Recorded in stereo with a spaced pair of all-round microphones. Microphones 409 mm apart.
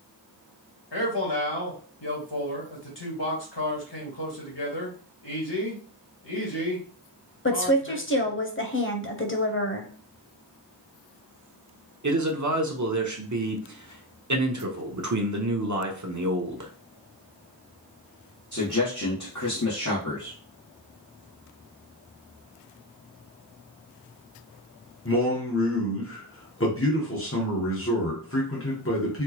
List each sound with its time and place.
0.9 s a man speaking: 85° left, 1.8 m
7.5 s a woman speaking: 30° left (ahead or behind), 0.8 m
12.0 s a man speaking: 45° right (ahead or behind), 0.8 m
18.5 s a man speaking: 45° left (ahead or behind), 1.2 m
25.1 s a man speaking: 35° left (ahead or behind), 1.1 m